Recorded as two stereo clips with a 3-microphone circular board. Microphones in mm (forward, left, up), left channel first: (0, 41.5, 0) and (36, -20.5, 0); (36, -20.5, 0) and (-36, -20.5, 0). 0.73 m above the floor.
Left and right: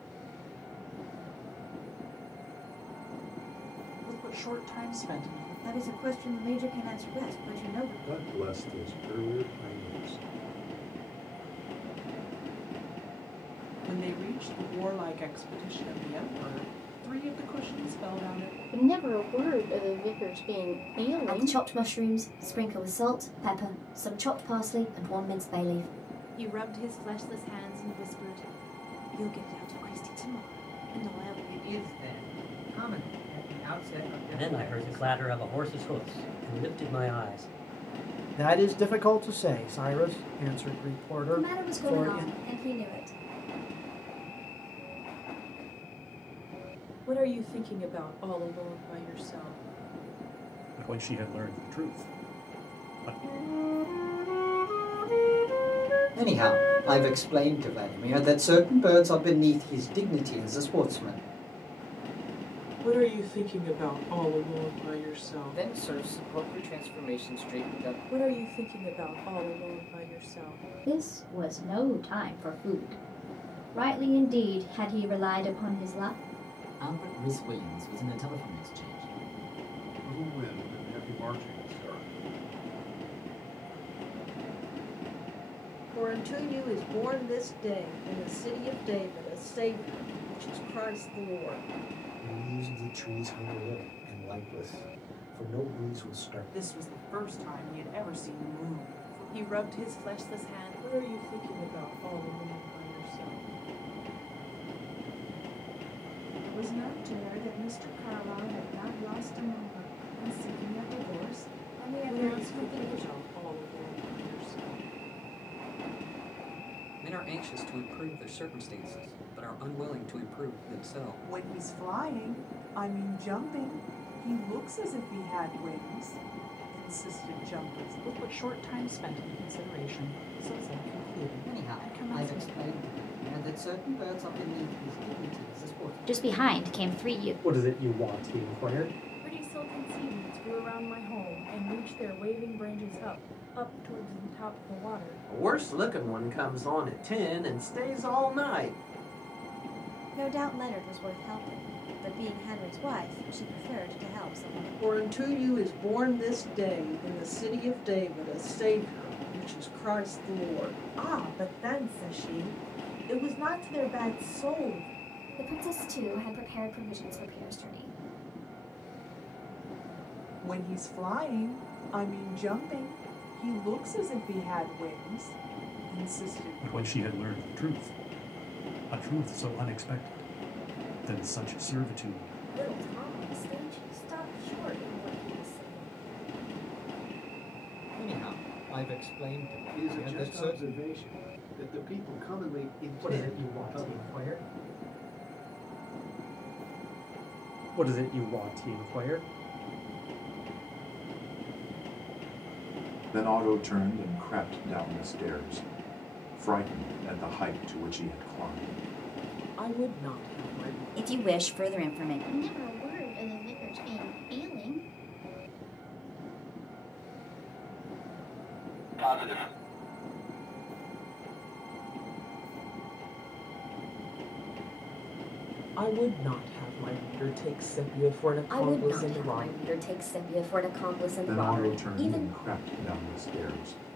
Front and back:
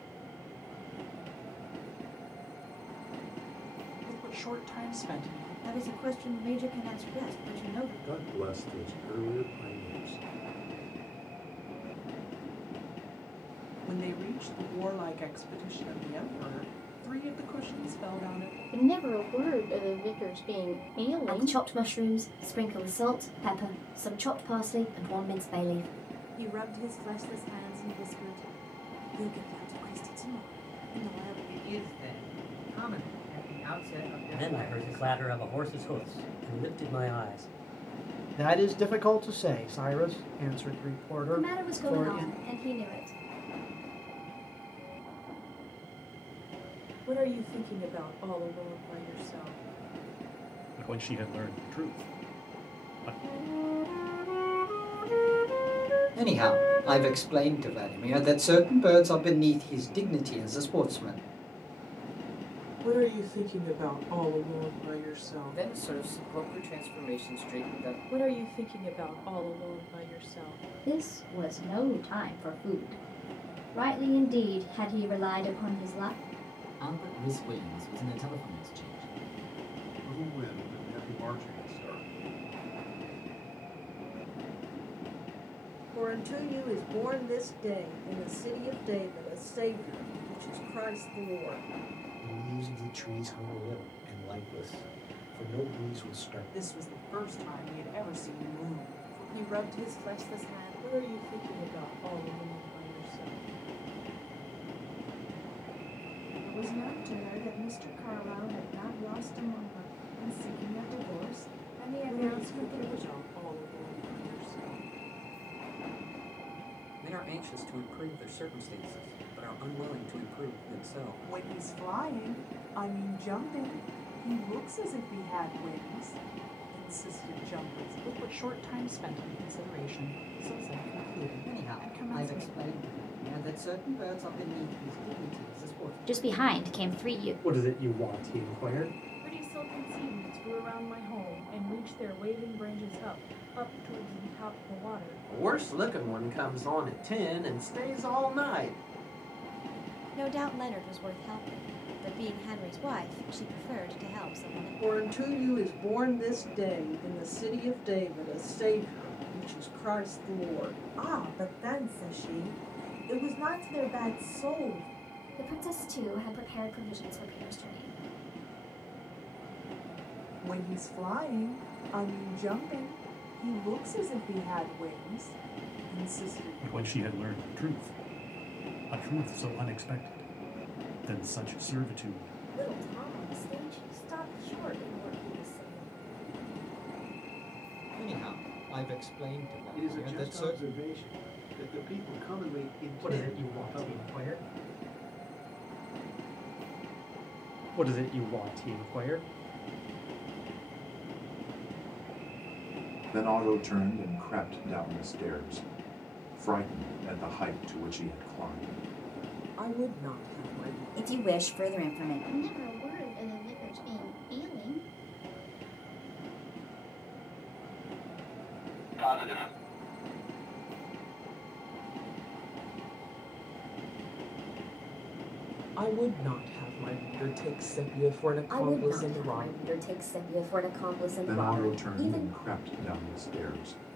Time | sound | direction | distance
4.0 | a woman speaking | 85° right | 1.3 m
5.6 | a woman speaking | 90° right | 2 m
8.0 | a man speaking | 50° right | 1.8 m
13.8 | a woman speaking | 15° right | 1.0 m
18.7 | a woman speaking | 35° right | 1.9 m
21.3 | a woman speaking | 65° right | 1.6 m
26.4 | a woman speaking | 175° right | 0.5 m
31.4 | a man speaking | 45° right | 2 m
34.3 | a man speaking | 45° left | 1.2 m
38.4 | a man speaking | 70° left | 0.7 m
41.2 | a woman speaking | 65° right | 1.5 m
47.1 | a woman speaking | 160° right | 1.0 m
50.8 | a man speaking | 65° right | 0.5 m
53.2 | a flute | 65° left | 0.7 m
56.2 | a man speaking | 95° right | 1.5 m
62.8 | a woman speaking | 170° right | 1.2 m
65.5 | a man speaking | 50° left | 0.9 m
68.1 | a woman speaking | 65° right | 0.6 m
70.9 | a woman speaking | 35° right | 1.2 m
76.8 | a man speaking | 25° right | 2.5 m
80.0 | a man speaking | 10° right | 1.6 m
86.0 | a woman speaking | 170° left | 0.7 m
92.2 | a man speaking | 90° right | 1.6 m
96.5 | a woman speaking | 10° right | 1.3 m
99.3 | a woman speaking | 165° right | 0.9 m
100.8 | a woman speaking | 30° right | 1.8 m
106.4 | a woman speaking | 65° right | 1.4 m
112.1 | a woman speaking | 40° left | 0.8 m
117.0 | a man speaking | 165° right | 1.0 m
121.2 | a woman speaking | 35° right | 1.2 m
128.0 | a woman speaking | 145° left | 0.5 m
131.4 | a man speaking | 45° right | 1.9 m
136.1 | a woman speaking | 60° left | 0.6 m
137.4 | a man speaking | 45° right | 1.9 m
139.2 | a woman speaking | 130° left | 0.8 m
145.3 | a woman speaking | 120° right | 1.3 m
150.2 | a woman speaking | 95° right | 0.7 m
154.8 | a woman speaking | 30° left | 1.0 m
161.0 | a woman speaking | 130° right | 1.2 m
165.4 | a woman speaking | 35° right | 1.5 m
170.4 | a woman speaking | 140° right | 1.3 m
176.6 | a man speaking | 140° left | 0.7 m
182.6 | a woman speaking | 25° right | 2 m
188.0 | a man speaking | 80° left | 0.7 m
189.8 | a man speaking | 110° right | 1.2 m
193.0 | a man speaking | 80° right | 2.5 m
197.8 | a man speaking | 70° right | 0.7 m
203.1 | a man speaking | 105° right | 1.3 m
209.6 | a woman speaking | straight behind | 0.7 m
211.0 | a woman speaking | 20° left | 0.6 m
212.3 | a woman speaking | 30° left | 1.3 m
219.0 | a man speaking | 95° right | 1.5 m
225.8 | a woman speaking | 120° left | 0.7 m
228.5 | a woman speaking | 160° right | 1.1 m
231.3 | a man speaking | 90° right | 2 m